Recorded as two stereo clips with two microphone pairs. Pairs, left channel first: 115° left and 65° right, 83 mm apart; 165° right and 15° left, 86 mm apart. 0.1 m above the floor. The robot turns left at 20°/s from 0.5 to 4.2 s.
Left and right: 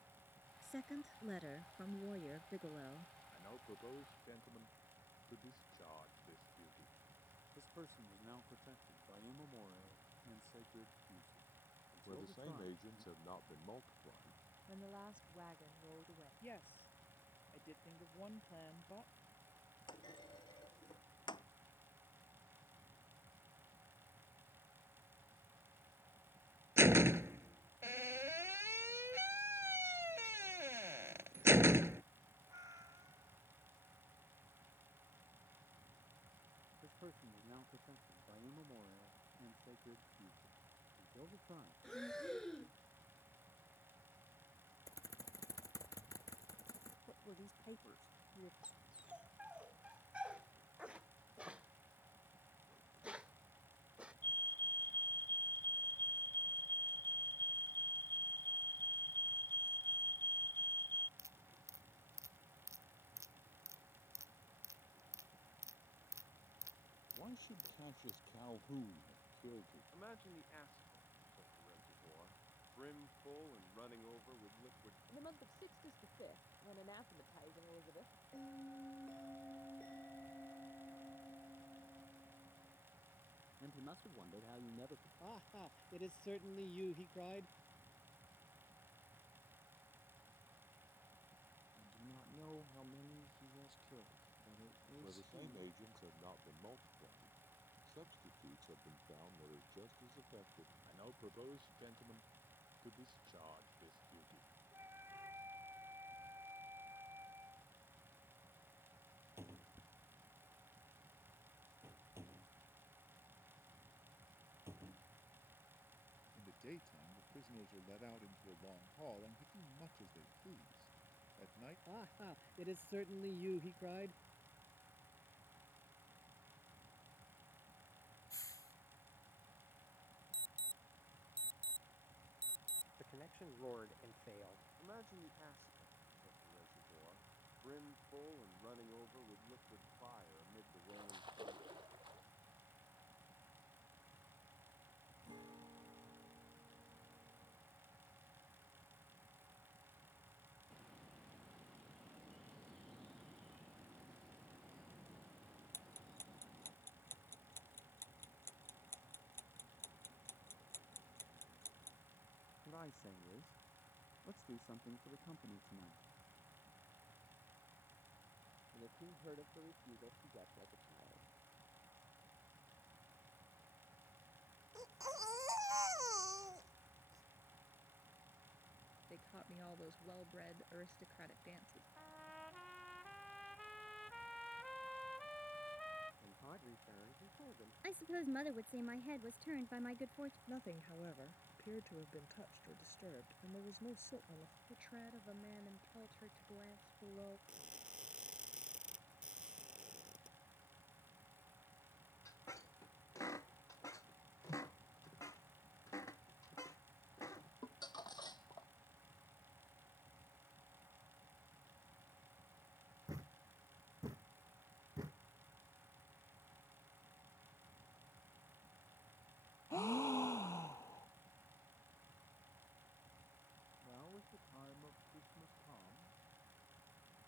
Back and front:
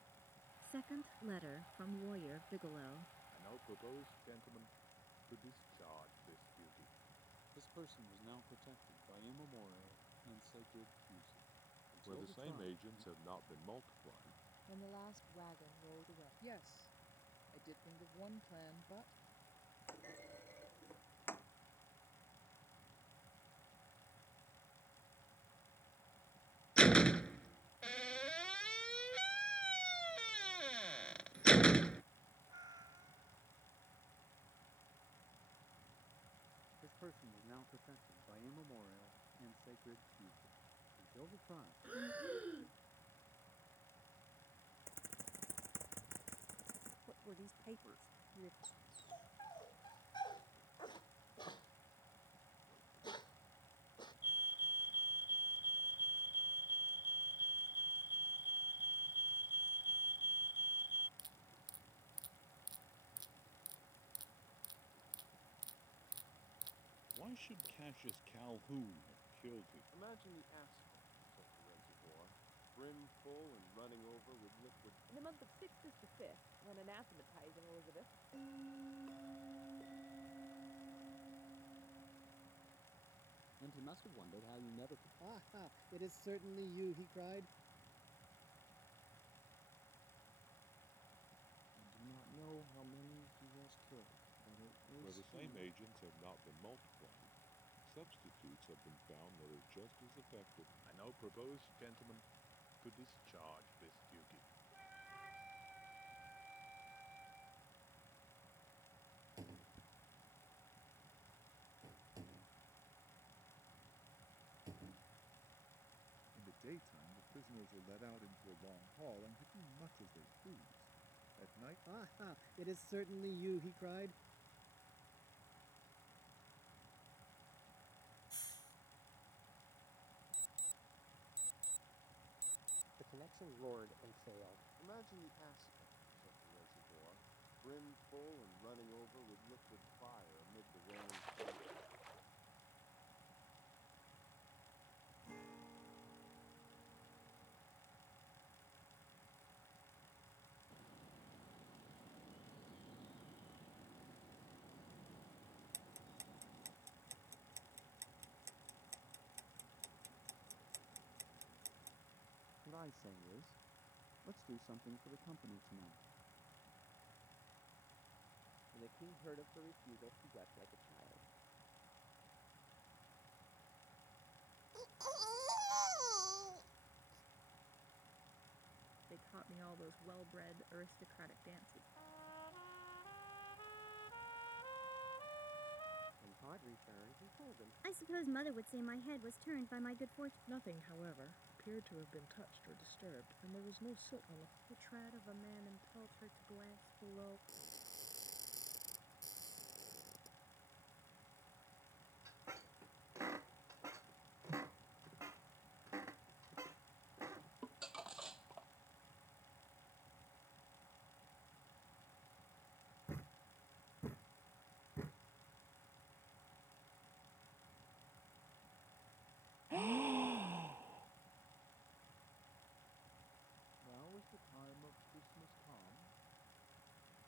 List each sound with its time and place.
0.6 s a woman speaking: 25° left; by 3.1 s 25° right
3.3 s a man speaking: 175° left; by 7.0 s 155° left
7.5 s a man speaking: 15° right
12.1 s a man speaking: 100° left
14.7 s a woman speaking: 140° right
16.4 s a woman speaking: 170° left
19.9 s a clunk: 130° left
26.8 s a door slam: 95° right
32.5 s a cat meowing: 20° right
36.8 s a man speaking: 60° right
41.8 s breathing: 45° left
44.9 s typing on a keyboard: 75° left
47.1 s a woman speaking: 75° left
48.6 s a dog barking: 140° right
54.2 s a fire alarm: 175° left
61.2 s dripping: 15° right
67.2 s a man speaking: 110° left
69.9 s a man speaking: 175° right
75.1 s a woman speaking: 80° left
78.3 s a bell: 100° left
83.6 s a man speaking: 125° right
85.2 s a man speaking: 40° left
91.8 s a man speaking: 150° right
95.0 s a man speaking: 85° right
100.8 s a man speaking: 70° right
104.7 s a flute: 65° right
109.4 s a cupboard door: 15° right
116.3 s a man speaking: 40° left
121.9 s a man speaking: 15° right
128.3 s a hiss: 160° left
130.3 s an alarm: 70° left
133.0 s a man speaking: 40° left
134.8 s a man speaking: 125° right
140.9 s a splash: 75° right
145.2 s a guitar: 85° right
150.7 s a bird: 160° right
155.7 s ticking: 60° left
162.7 s a man speaking: 60° left
168.7 s a man speaking: 95° right
174.8 s a baby crying: 20° right
179.1 s a woman speaking: 50° left
182.0 s a trumpet: 155° right
186.2 s a man speaking: 70° left
187.8 s a woman speaking: 120° right
190.5 s a woman speaking: 140° left
194.7 s a woman speaking: 5° right
197.5 s crushing: 140° right
202.2 s a squeak: 70° left
207.6 s crumpling: 95° left
213.1 s a thud: 105° right
219.7 s a gasp: 70° left
223.8 s a man speaking: straight behind